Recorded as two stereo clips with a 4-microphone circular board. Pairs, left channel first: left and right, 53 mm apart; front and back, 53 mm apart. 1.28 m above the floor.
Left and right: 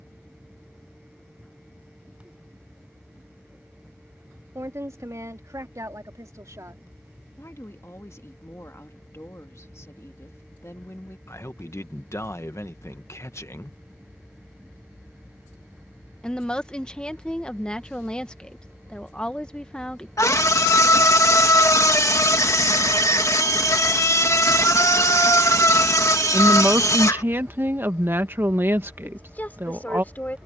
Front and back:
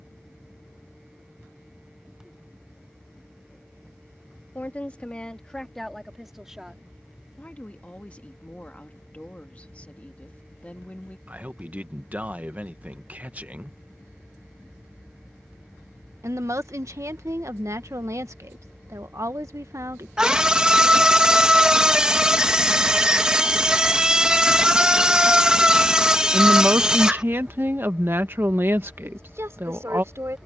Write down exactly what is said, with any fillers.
Thornton's command cracked out like a pistol shot. Why do we always eat more out of doors, said Edith, than when we... I hope he didn't die of anything catching. In the most enchanting of natural landscapes, there will always be found... In the most enchanting of natural landscapes, just there the will sort of story...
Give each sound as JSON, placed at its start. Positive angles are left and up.
{"t": 4.5, "sound": "a woman speaking", "azimuth_deg": -60}
{"t": 7.4, "sound": "a woman speaking", "azimuth_deg": 65}
{"t": 11.3, "sound": "a man speaking", "azimuth_deg": 120}
{"t": 16.2, "sound": "a woman speaking", "azimuth_deg": 165}
{"t": 20.2, "sound": "a scream", "azimuth_deg": 105}
{"t": 26.3, "sound": "a woman speaking", "azimuth_deg": -135}
{"t": 29.0, "sound": "a woman speaking", "azimuth_deg": 150}